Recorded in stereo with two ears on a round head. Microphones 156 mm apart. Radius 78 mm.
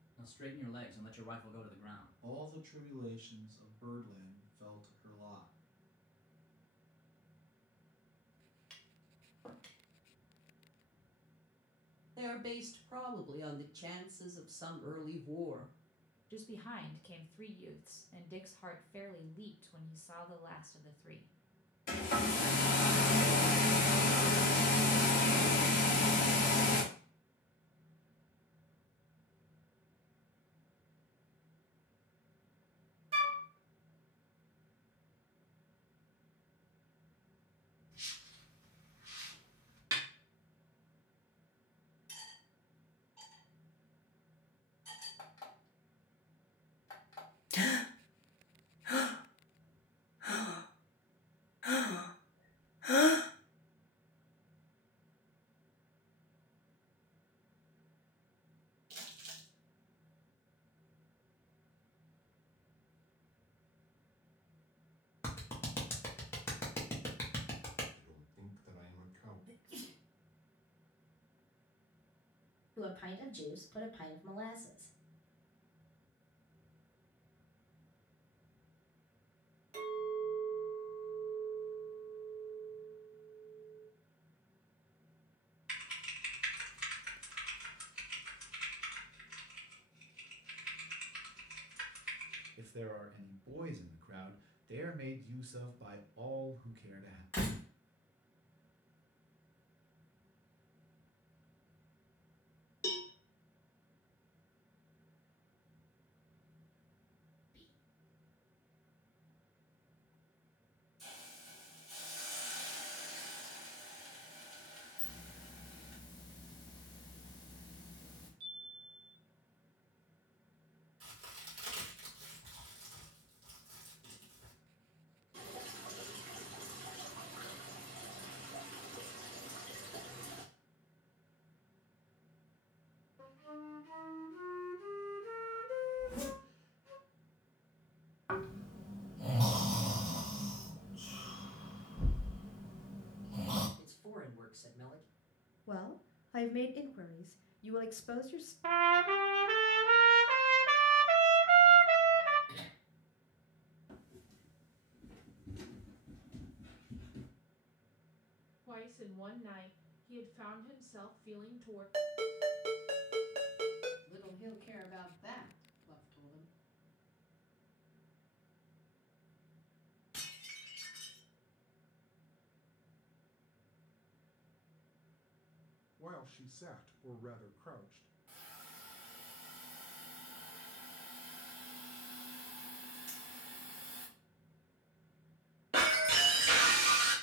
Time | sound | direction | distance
0.2 | a man speaking | 30° left (ahead or behind) | 1.1 m
2.2 | a man speaking | 50° right (ahead or behind) | 1.3 m
8.7 | tapping | 5° left (ahead or behind) | 0.8 m
12.2 | a woman speaking | 25° right (ahead or behind) | 0.9 m
16.3 | a woman speaking | 10° left (ahead or behind) | 0.7 m
21.9 | a hair dryer | 50° left (ahead or behind) | 0.8 m
33.1 | a flute | 35° right (ahead or behind) | 0.5 m
37.9 | a whoosh | 15° right (ahead or behind) | 1.5 m
39.9 | a snare drum | 20° right (ahead or behind) | 0.8 m
42.1 | cutlery clinking | 5° left (ahead or behind) | 2 m
45.2 | an alarm clock | 20° left (ahead or behind) | 1.2 m
47.5 | a gasp | 60° left (ahead or behind) | 0.6 m
58.9 | crumpling | 50° right (ahead or behind) | 1.0 m
65.2 | a clap | 15° left (ahead or behind) | 0.7 m
67.9 | a man speaking | 35° right (ahead or behind) | 1.6 m
69.5 | a sneeze | 55° right (ahead or behind) | 1.3 m
72.8 | a woman speaking | 10° left (ahead or behind) | 1.1 m
79.7 | a clink | 40° right (ahead or behind) | 2 m
85.7 | typing on a keyboard | 5° right (ahead or behind) | 2 m
92.6 | a man speaking | 65° right (ahead or behind) | 0.8 m
97.3 | a door slam | 10° left (ahead or behind) | 1.5 m
102.8 | a cowbell | 20° left (ahead or behind) | 0.6 m
107.5 | whispering | 5° left (ahead or behind) | 2 m
111.0 | a hiss | centre (ahead or behind) | 1.4 m
115.0 | a hiss | 25° left (ahead or behind) | 0.9 m
118.4 | a chime | 35° right (ahead or behind) | 0.9 m
121.0 | a crack | 30° right (ahead or behind) | 1.2 m
125.3 | dripping | 35° right (ahead or behind) | 1.4 m
133.2 | a flute | 5° right (ahead or behind) | 1.4 m
136.0 | a zipper | 15° left (ahead or behind) | 1.5 m
138.3 | snoring | centre (ahead or behind) | 1.1 m
143.8 | a man speaking | 10° left (ahead or behind) | 1.3 m
145.7 | a woman speaking | 80° left | 0.5 m
148.6 | a trumpet | 35° right (ahead or behind) | 0.6 m
152.5 | laughter | 10° right (ahead or behind) | 1.7 m
153.9 | footsteps | 25° right (ahead or behind) | 1.9 m
158.7 | a woman speaking | 20° right (ahead or behind) | 1.3 m
161.9 | a ringtone | 35° right (ahead or behind) | 0.6 m
164.1 | a woman speaking | 10° left (ahead or behind) | 1.7 m
170.1 | dishes clattering | 10° left (ahead or behind) | 2 m
176.0 | a man speaking | 5° left (ahead or behind) | 0.6 m
178.3 | a hiss | 10° right (ahead or behind) | 1.1 m
183.1 | a dropped coin | 20° right (ahead or behind) | 1.7 m
185.7 | breaking glass | 35° right (ahead or behind) | 1.2 m